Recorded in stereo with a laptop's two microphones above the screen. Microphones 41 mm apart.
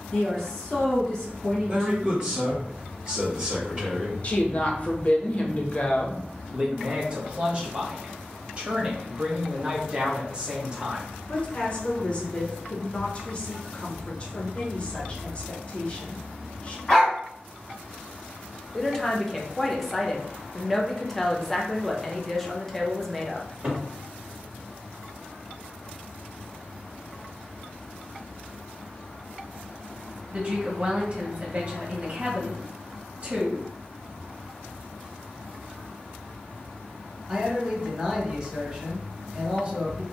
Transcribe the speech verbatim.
They are so disappointing. Very good, sir, said the secretary. She had not forbidden him to go. Lady Magda plunged by him, turning and bringing the knife down at the same time. But as Elizabeth could not receive comfort from any such expectation. Dinner time became quite exciting, and nobody could tell exactly what any dish on the table was made of. The Duke of Wellington's adventure in the cabin, two. I utterly deny the assertion, and also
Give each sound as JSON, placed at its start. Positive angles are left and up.
{"t": 0.1, "sound": "a woman speaking", "side_deg": 15, "distance_m": 1.5}
{"t": 1.7, "sound": "a man speaking", "side_deg": -25, "distance_m": 1.0}
{"t": 4.2, "sound": "a woman speaking", "side_deg": 35, "distance_m": 0.8}
{"t": 6.5, "sound": "a man speaking", "side_deg": -25, "distance_m": 0.8}
{"t": 11.3, "sound": "a woman speaking", "side_deg": 30, "distance_m": 0.7}
{"t": 16.9, "sound": "a dog barking", "side_deg": 5, "distance_m": 1.4}
{"t": 18.7, "sound": "a woman speaking", "side_deg": 5, "distance_m": 0.7}
{"t": 23.6, "sound": "a cupboard door", "side_deg": -30, "distance_m": 1.4}
{"t": 30.3, "sound": "a woman speaking", "side_deg": -35, "distance_m": 1.3}
{"t": 37.3, "sound": "a man speaking", "side_deg": -20, "distance_m": 1.2}